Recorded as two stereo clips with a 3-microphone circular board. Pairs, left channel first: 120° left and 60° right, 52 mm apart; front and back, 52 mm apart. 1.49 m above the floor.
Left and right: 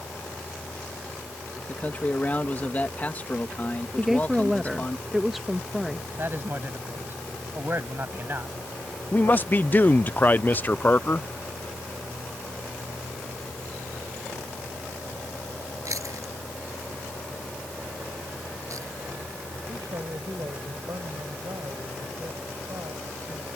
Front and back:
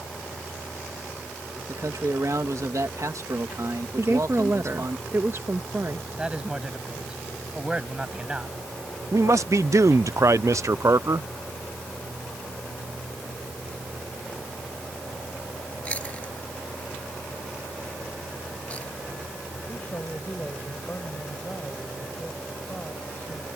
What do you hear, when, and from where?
1.7 s a man speaking: 175° left
4.0 s a woman speaking: 150° right
6.2 s a woman speaking: 110° right
9.1 s a man speaking: 170° left
15.8 s chewing: 65° right
19.7 s a man speaking: 65° right